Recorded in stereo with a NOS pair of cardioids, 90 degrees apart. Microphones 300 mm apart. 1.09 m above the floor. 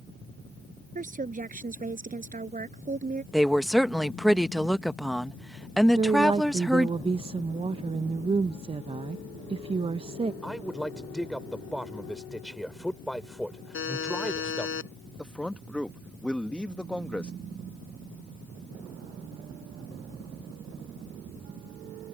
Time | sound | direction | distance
0.9 | a woman speaking | 25° right | ?
3.3 | a woman speaking | straight ahead | ?
6.0 | a woman speaking | 20° right | ?
10.4 | a man speaking | straight ahead | ?
13.7 | a buzzer | 45° left | ?
15.2 | a man speaking | 5° left | ?